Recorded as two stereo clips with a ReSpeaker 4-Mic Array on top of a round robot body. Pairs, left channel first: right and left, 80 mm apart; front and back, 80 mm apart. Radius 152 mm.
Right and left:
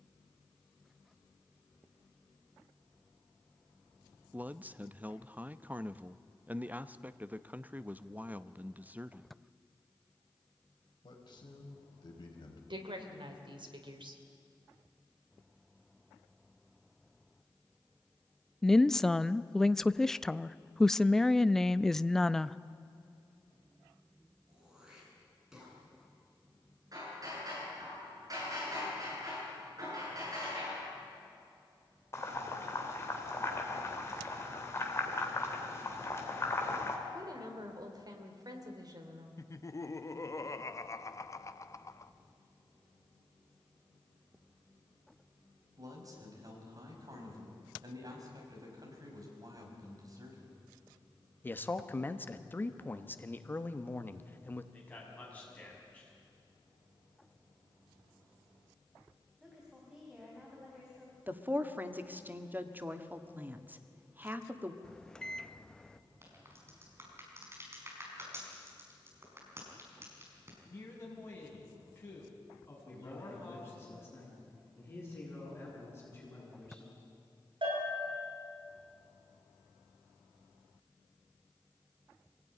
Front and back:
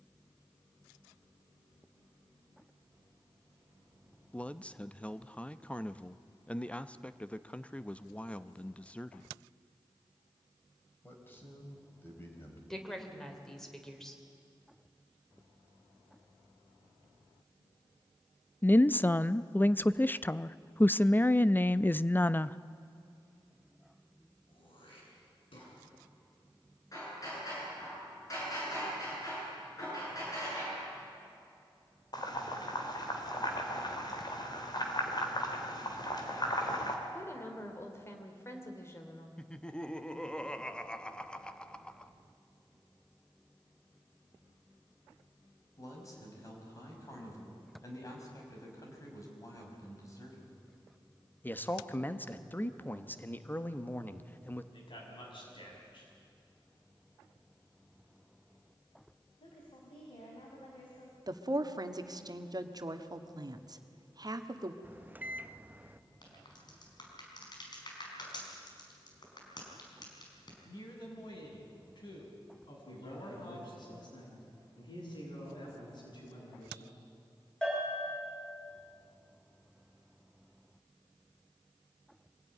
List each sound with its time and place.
4.3 s a man speaking: 55° left, 0.8 m
11.0 s a man speaking: 65° right, 4.5 m
12.7 s a woman speaking: 85° left, 2.5 m
18.6 s a woman speaking: 10° right, 0.6 m
24.5 s throat clearing: 10° left, 7.5 m
26.9 s hammering: 50° left, 8.5 m
32.1 s boiling: 30° right, 3 m
37.1 s a woman speaking: 55° left, 3 m
39.4 s laughter: 75° right, 1.3 m
45.8 s a man speaking: 50° left, 5.5 m
51.4 s a man speaking: 45° right, 1.3 m
54.7 s a man speaking: 15° right, 6.5 m
59.4 s a woman speaking: 10° left, 3.5 m
61.3 s a woman speaking: 155° left, 1.7 m
64.8 s a microwave: 155° right, 0.9 m
66.2 s a crack: 30° left, 5 m
70.7 s a man speaking: 25° right, 5.5 m
72.8 s a man speaking: 25° right, 10 m
77.6 s a bell: 80° left, 10 m